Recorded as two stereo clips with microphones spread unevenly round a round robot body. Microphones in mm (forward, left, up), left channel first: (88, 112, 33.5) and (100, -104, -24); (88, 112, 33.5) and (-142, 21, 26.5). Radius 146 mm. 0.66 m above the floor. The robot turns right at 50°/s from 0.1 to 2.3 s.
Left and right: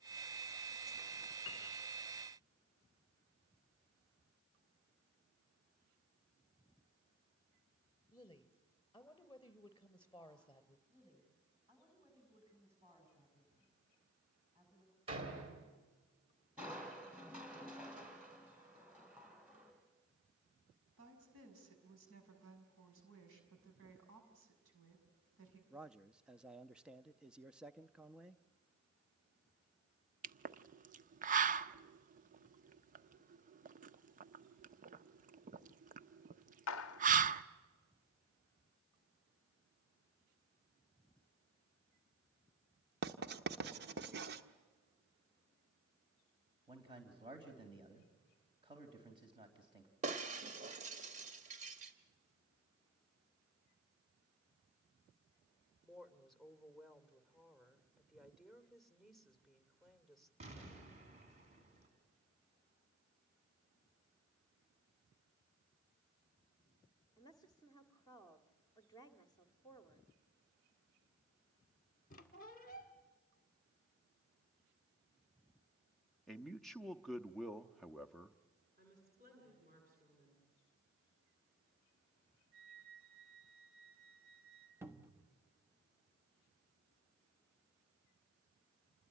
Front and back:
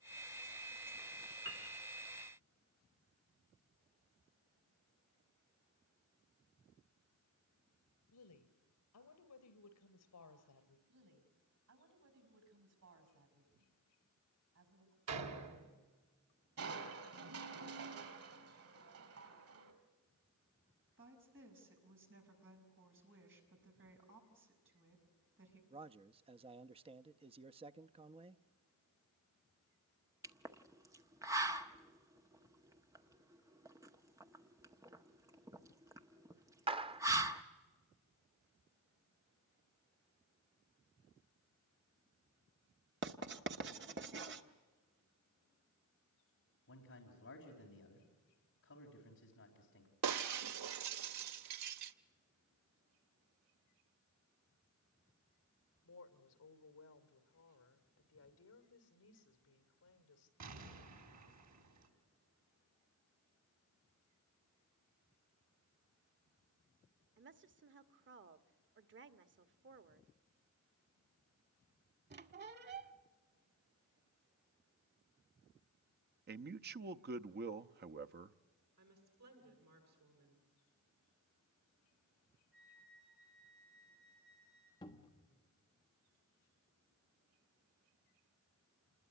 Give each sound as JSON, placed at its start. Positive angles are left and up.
{"t": 1.4, "sound": "a piano", "azimuth_deg": 160, "distance_m": 5.5}
{"t": 8.1, "sound": "a woman speaking", "azimuth_deg": 20, "distance_m": 3.0}
{"t": 10.9, "sound": "a woman speaking", "azimuth_deg": -165, "distance_m": 6.0}
{"t": 15.1, "sound": "a door slam", "azimuth_deg": -155, "distance_m": 2.5}
{"t": 16.6, "sound": "crushing", "azimuth_deg": -175, "distance_m": 3.0}
{"t": 21.0, "sound": "a woman speaking", "azimuth_deg": -110, "distance_m": 6.0}
{"t": 25.7, "sound": "a man speaking", "azimuth_deg": -135, "distance_m": 0.6}
{"t": 30.2, "sound": "a pop", "azimuth_deg": -85, "distance_m": 0.8}
{"t": 36.7, "sound": "a clap", "azimuth_deg": 135, "distance_m": 0.6}
{"t": 43.0, "sound": "writing", "azimuth_deg": -115, "distance_m": 1.2}
{"t": 46.7, "sound": "a man speaking", "azimuth_deg": -20, "distance_m": 3.5}
{"t": 50.0, "sound": "breaking glass", "azimuth_deg": -155, "distance_m": 0.9}
{"t": 55.8, "sound": "a woman speaking", "azimuth_deg": 0, "distance_m": 2.5}
{"t": 60.4, "sound": "an explosion", "azimuth_deg": -155, "distance_m": 4.0}
{"t": 67.2, "sound": "a woman speaking", "azimuth_deg": 175, "distance_m": 1.2}
{"t": 72.1, "sound": "a squeak", "azimuth_deg": 160, "distance_m": 1.4}
{"t": 76.3, "sound": "a man speaking", "azimuth_deg": -160, "distance_m": 0.7}
{"t": 78.8, "sound": "a woman speaking", "azimuth_deg": -150, "distance_m": 9.0}
{"t": 82.5, "sound": "a flute", "azimuth_deg": -75, "distance_m": 2.0}
{"t": 84.8, "sound": "a cupboard door", "azimuth_deg": -40, "distance_m": 1.3}